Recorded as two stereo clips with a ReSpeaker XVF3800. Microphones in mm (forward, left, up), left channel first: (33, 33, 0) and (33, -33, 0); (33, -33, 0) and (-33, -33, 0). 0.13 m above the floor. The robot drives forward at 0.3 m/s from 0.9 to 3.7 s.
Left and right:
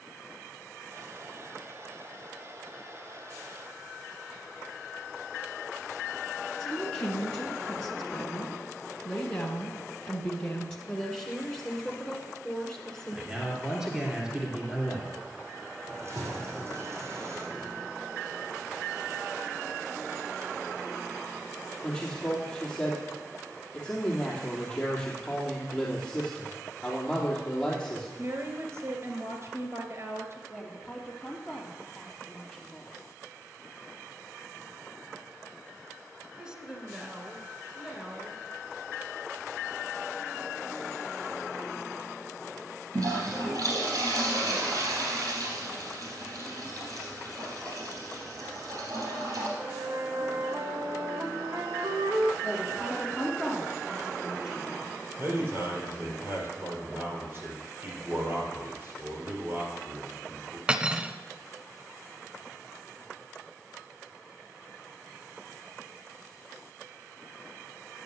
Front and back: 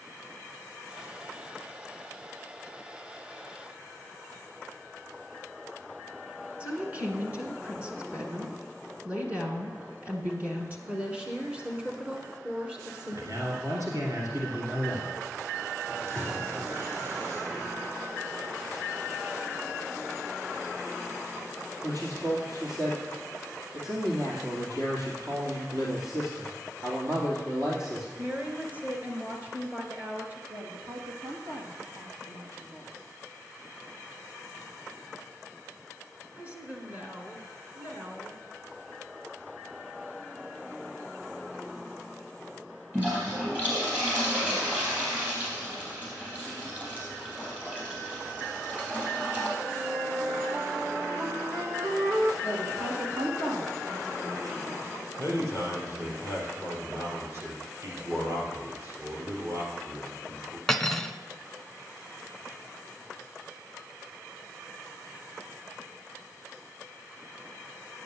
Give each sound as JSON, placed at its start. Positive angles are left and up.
{"t": 6.6, "sound": "a woman speaking", "azimuth_deg": 150, "distance_m": 1.8}
{"t": 10.9, "sound": "a woman speaking", "azimuth_deg": 155, "distance_m": 1.1}
{"t": 13.1, "sound": "a man speaking", "azimuth_deg": -170, "distance_m": 2.0}
{"t": 15.9, "sound": "keys jangling", "azimuth_deg": -135, "distance_m": 3.0}
{"t": 21.8, "sound": "a man speaking", "azimuth_deg": 165, "distance_m": 3.0}
{"t": 28.2, "sound": "a woman speaking", "azimuth_deg": -125, "distance_m": 2.5}
{"t": 30.5, "sound": "a woman speaking", "azimuth_deg": 175, "distance_m": 3.5}
{"t": 36.4, "sound": "a woman speaking", "azimuth_deg": -155, "distance_m": 1.4}
{"t": 42.9, "sound": "a toilet flushing", "azimuth_deg": -110, "distance_m": 4.0}
{"t": 49.6, "sound": "a flute", "azimuth_deg": -125, "distance_m": 2.0}
{"t": 52.4, "sound": "a woman speaking", "azimuth_deg": 180, "distance_m": 5.0}
{"t": 55.2, "sound": "a man speaking", "azimuth_deg": -140, "distance_m": 3.5}
{"t": 60.7, "sound": "cutlery clinking", "azimuth_deg": -70, "distance_m": 0.6}